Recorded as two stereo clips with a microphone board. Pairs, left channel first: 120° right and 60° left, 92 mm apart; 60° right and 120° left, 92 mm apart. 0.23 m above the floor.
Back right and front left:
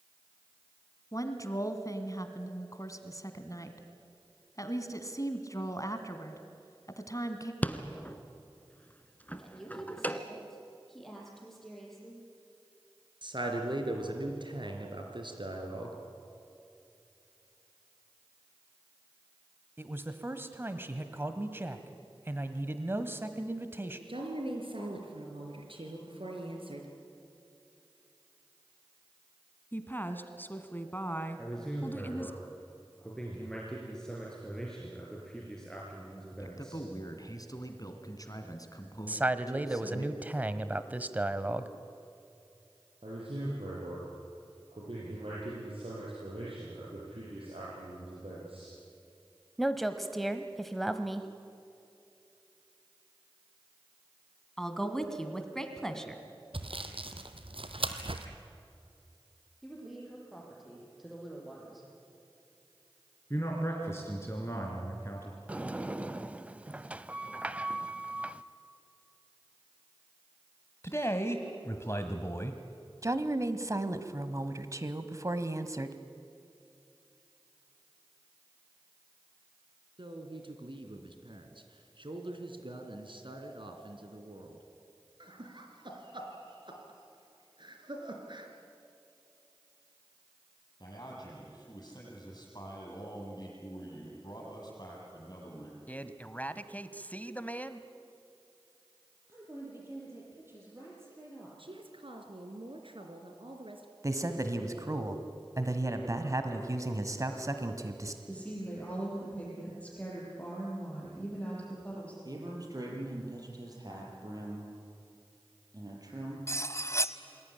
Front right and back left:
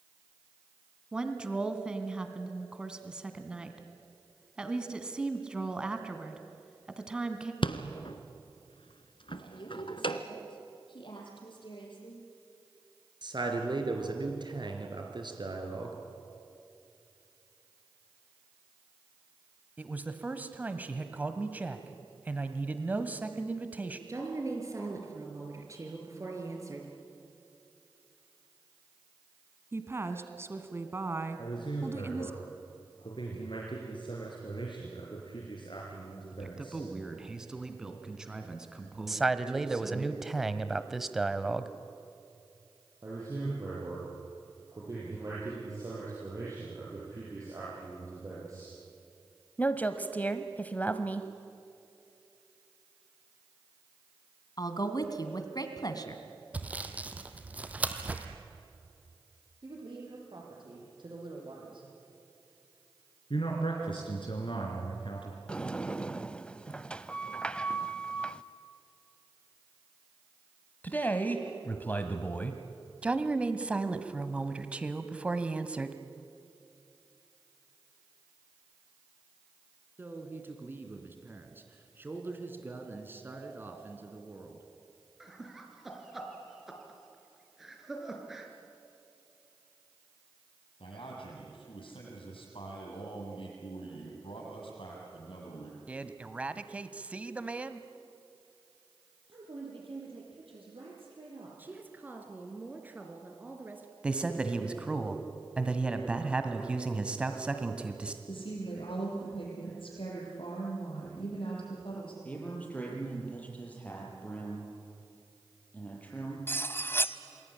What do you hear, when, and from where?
1.1 s a woman speaking: 160° right, 2 m
7.6 s a rattle: 50° right, 1.3 m
9.4 s a woman speaking: 35° right, 6.5 m
13.2 s a man speaking: 90° left, 3.5 m
19.8 s a man speaking: 75° left, 1.3 m
24.1 s a woman speaking: 65° left, 5 m
29.7 s a woman speaking: 175° left, 1.9 m
31.4 s a man speaking: 35° right, 4 m
36.3 s a man speaking: 160° right, 2.5 m
39.1 s a man speaking: 40° left, 1.0 m
43.0 s a man speaking: 70° left, 7 m
49.6 s a woman speaking: 35° right, 0.9 m
54.6 s a woman speaking: 35° right, 2.5 m
56.5 s sawing: 45° left, 1.6 m
59.6 s a woman speaking: 150° left, 8 m
63.3 s a man speaking: 60° right, 3 m
65.5 s a sliding door: 5° left, 0.6 m
70.8 s a man speaking: 110° right, 1.3 m
73.0 s a woman speaking: 50° left, 1.3 m
80.0 s a man speaking: 55° left, 3 m
85.2 s laughter: 35° left, 4 m
90.8 s a man speaking: 75° right, 9 m
95.9 s a man speaking: 175° right, 1.1 m
99.3 s a woman speaking: 125° left, 6 m
101.6 s a woman speaking: 50° left, 3 m
104.0 s a man speaking: 50° left, 1.5 m
108.3 s a woman speaking: 45° right, 8.5 m
112.2 s a man speaking: 15° left, 6 m
116.5 s cutlery clinking: 100° right, 0.8 m